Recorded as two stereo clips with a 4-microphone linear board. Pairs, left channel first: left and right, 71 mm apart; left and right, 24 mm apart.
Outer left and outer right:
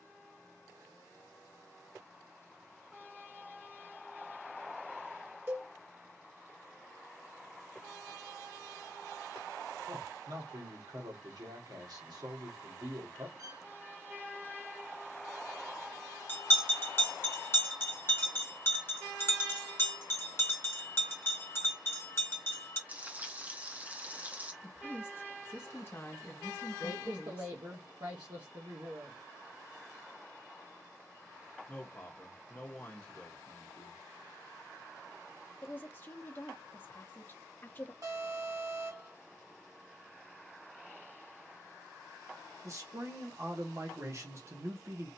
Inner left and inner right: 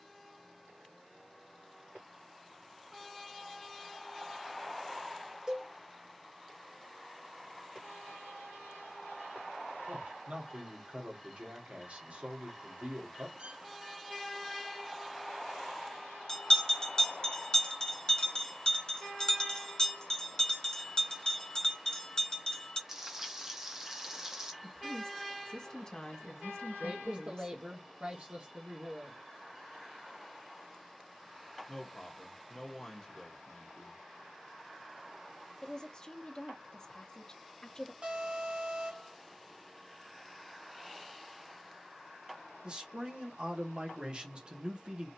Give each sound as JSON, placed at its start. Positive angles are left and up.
{"t": 5.5, "sound": "a cowbell", "side_deg": -35, "distance_m": 1.4}
{"t": 9.9, "sound": "a man speaking", "side_deg": -75, "distance_m": 1.7}
{"t": 13.4, "sound": "a violin", "side_deg": -65, "distance_m": 1.4}
{"t": 16.3, "sound": "a bell", "side_deg": 35, "distance_m": 0.9}
{"t": 22.9, "sound": "frying", "side_deg": -20, "distance_m": 0.8}
{"t": 24.6, "sound": "a woman speaking", "side_deg": 35, "distance_m": 1.7}
{"t": 26.8, "sound": "a woman speaking", "side_deg": -75, "distance_m": 0.9}
{"t": 31.7, "sound": "a man speaking", "side_deg": 30, "distance_m": 1.1}
{"t": 35.6, "sound": "a woman speaking", "side_deg": 30, "distance_m": 0.6}
{"t": 38.0, "sound": "an alarm", "side_deg": -60, "distance_m": 2.5}
{"t": 42.6, "sound": "a man speaking", "side_deg": -45, "distance_m": 1.4}